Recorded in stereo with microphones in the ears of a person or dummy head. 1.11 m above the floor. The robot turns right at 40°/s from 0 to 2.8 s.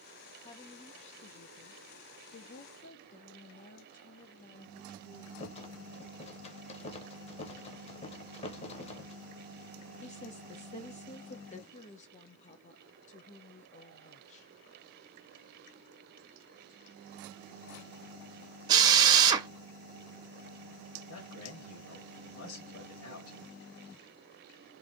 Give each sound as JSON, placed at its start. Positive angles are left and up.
{"t": 0.4, "sound": "a woman speaking", "azimuth_deg": 25, "distance_m": 0.5}
{"t": 5.4, "sound": "a rattle", "side_deg": 35, "distance_m": 0.8}
{"t": 10.0, "sound": "a woman speaking", "side_deg": 40, "distance_m": 1.0}
{"t": 11.7, "sound": "a woman speaking", "side_deg": 35, "distance_m": 0.6}
{"t": 18.7, "sound": "a drill", "side_deg": -20, "distance_m": 0.8}
{"t": 21.1, "sound": "a man speaking", "side_deg": 80, "distance_m": 2.0}